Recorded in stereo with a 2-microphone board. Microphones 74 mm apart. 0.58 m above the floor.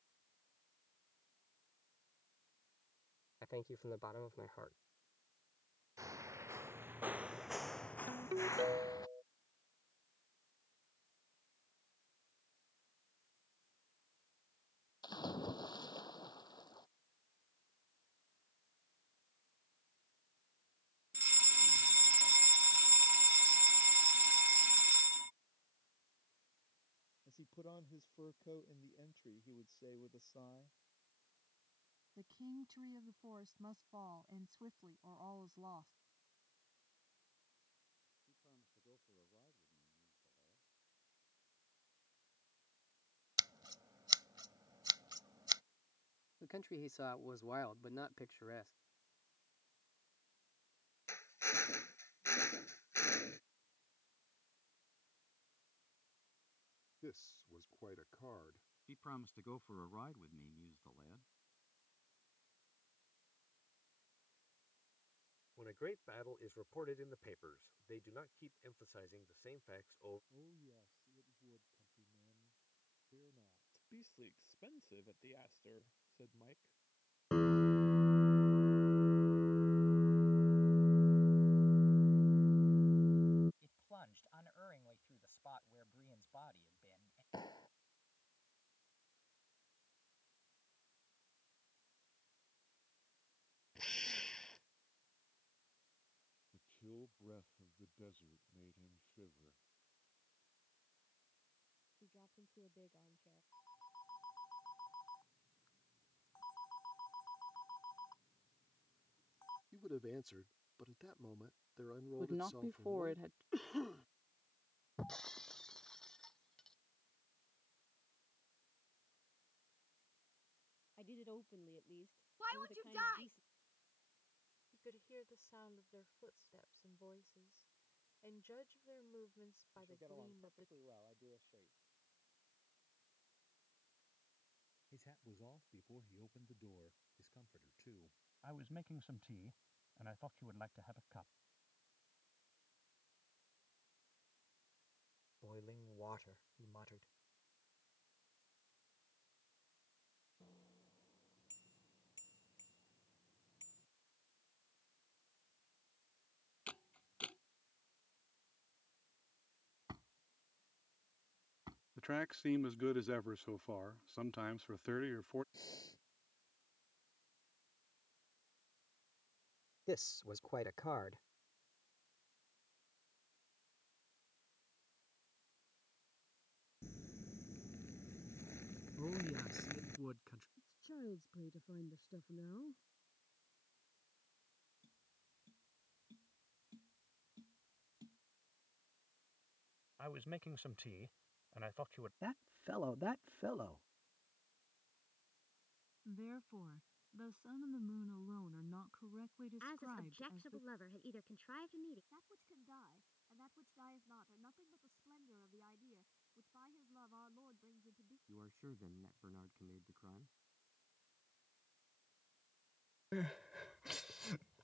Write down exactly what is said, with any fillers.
I thank you from the bottom of my heart. As he put on his fur coat in the entry, he would say with a sigh, "The king tree of the forest must fall, and swiftly, or all is lost." He promised to go for a ride with me, mused Alara. The country he saw was wild, but not picturesque. This was quite a card. He promised to go for a ride with me, mused the lad. When a great battle is reported in the papers, they do not keep emphasizing the same facts over. Oh yes, it would, countryman. Fear not. It's beastly expensive at the Astor, said Mike. It plunged unerringly through the spot where Brienne's body had been. The chill breath of the desert made him shiver. He dropped into a big armchair. He would have answered, but at that moment there unrolled but itself. But not before it had. I did it openly, at least. Why would you die? He could hear the sound of their footsteps and voices, and judge their movements by the gleam of the. Well, I drew a straight. His hat was off before he opened the door. His comforter, too. I was making some tea, and I thought you would like to have a cup. Boiling water, he muttered. The tracks seem as good as ever so far, sometimes for thirty or forty. This was quite a card. Oh yes, it would, country. It's child's play to find the stuff now. I was making some tea, and I thought you would. That fellow, that fellow. Therefore, the sun and the moon alone are not correctly described as this objectionable as the... lover had either contrived or needed. That which can die, and that which dieth not, are nothing but the splendor of the idea, which by his love our Lord brings into being. You are sure, then, that Bernard committed the crime?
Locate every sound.
3.4 s a man speaking: 60° left (ahead or behind)
6.0 s footsteps: 50° right (ahead or behind); by 9.1 s 60° left (ahead or behind)
8.1 s a ringtone: 70° right (ahead or behind)
15.0 s a splash: 75° left (ahead or behind)
21.1 s a fire alarm: 30° right (ahead or behind)
27.3 s a man speaking: 65° left (ahead or behind)
32.2 s a woman speaking: 75° right (ahead or behind)
38.3 s a man speaking: 80° left
43.4 s scissors: 65° right (ahead or behind)
46.4 s a man speaking: 50° left (ahead or behind)
51.1 s a drill: 40° left (ahead or behind)
57.0 s a man speaking: 50° left (ahead or behind)
58.9 s a man speaking: 25° left (ahead or behind)
65.6 s a man speaking: 35° left (ahead or behind)
70.3 s a man speaking: 60° right (ahead or behind)
73.7 s a woman speaking: 40° left (ahead or behind)
77.3 s a piano: 10° left (ahead or behind)
83.6 s a man speaking: 30° left (ahead or behind)
87.3 s a clap: 75° left (ahead or behind)
93.8 s a drill: 5° left (ahead or behind)
96.5 s a man speaking: 20° left (ahead or behind)
102.0 s a woman speaking: 25° left (ahead or behind)
103.5 s a phone ringing: 60° left (ahead or behind)
109.7 s a man speaking: 5° right (ahead or behind)
112.2 s a woman speaking: 30° right (ahead or behind)
113.5 s a cough: centre (ahead or behind)
115.0 s breaking glass: 10° left (ahead or behind)
121.0 s a woman speaking: 30° left (ahead or behind)
122.4 s a shout: 30° right (ahead or behind)
124.7 s a woman speaking: 35° left (ahead or behind)
129.8 s a man speaking: 55° right (ahead or behind)
134.9 s a man speaking: 45° left (ahead or behind)
138.4 s a man speaking: 20° right (ahead or behind)
145.4 s a man speaking: 60° left (ahead or behind)
150.4 s a bicycle bell: 75° left (ahead or behind)
156.7 s a camera shutter: 15° left (ahead or behind)
159.9 s a drawer: 90° right
162.0 s a man speaking: 10° right (ahead or behind)
165.5 s breathing: 60° left (ahead or behind)
169.9 s a man speaking: 60° left (ahead or behind)
176.8 s crumpling: 35° left (ahead or behind)
179.0 s a man speaking: 5° right (ahead or behind)
180.6 s a woman speaking: 60° left (ahead or behind)
184.8 s tapping: 60° right (ahead or behind)
190.0 s a man speaking: 25° right (ahead or behind)
192.2 s a man speaking: 25° right (ahead or behind)
196.1 s a woman speaking: 15° right (ahead or behind)
199.6 s a woman speaking: 20° left (ahead or behind)
202.1 s a woman speaking: 35° right (ahead or behind)
208.3 s a man speaking: 40° right (ahead or behind)
213.1 s crying: 5° right (ahead or behind)